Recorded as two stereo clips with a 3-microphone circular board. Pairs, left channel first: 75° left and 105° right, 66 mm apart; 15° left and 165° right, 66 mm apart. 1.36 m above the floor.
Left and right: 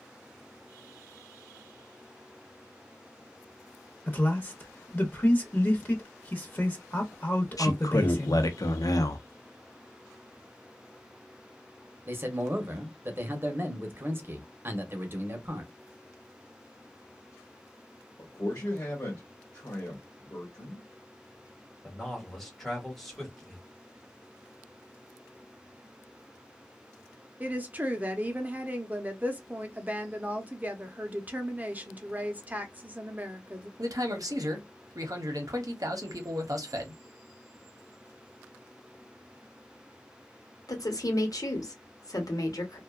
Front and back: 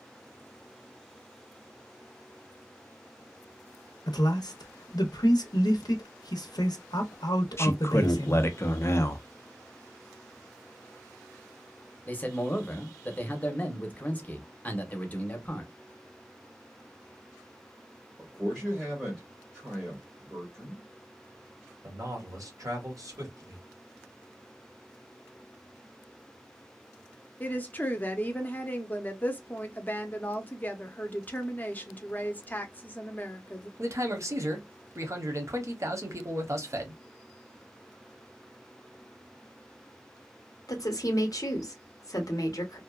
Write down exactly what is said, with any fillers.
At last, the prince lifted his face up out she of the basin. She couldn't let it go now. They said, moreover, that they had their men with Kerensky, and that they were doing their part. Of course you haven't, triumphed Bertram. The Nautilus traveled swiftly. It is true that even had England at this point abandoned altogether her determination to raise taxes in America. In the time of Caesar, three hundred twenty thousand people were thus fed. That's as he may choose, said the Major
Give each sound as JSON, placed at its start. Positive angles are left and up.
{"t": 4.1, "sound": "a man speaking", "azimuth_deg": 15, "distance_m": 0.6}
{"t": 7.6, "sound": "a man speaking", "azimuth_deg": 60, "distance_m": 0.6}
{"t": 12.1, "sound": "a man speaking", "azimuth_deg": -50, "distance_m": 0.7}
{"t": 18.2, "sound": "a man speaking", "azimuth_deg": 120, "distance_m": 1.2}
{"t": 21.8, "sound": "a man speaking", "azimuth_deg": 160, "distance_m": 1.4}
{"t": 27.4, "sound": "a woman speaking", "azimuth_deg": -45, "distance_m": 0.6}
{"t": 33.8, "sound": "a man speaking", "azimuth_deg": -125, "distance_m": 0.8}
{"t": 40.7, "sound": "a woman speaking", "azimuth_deg": 45, "distance_m": 0.9}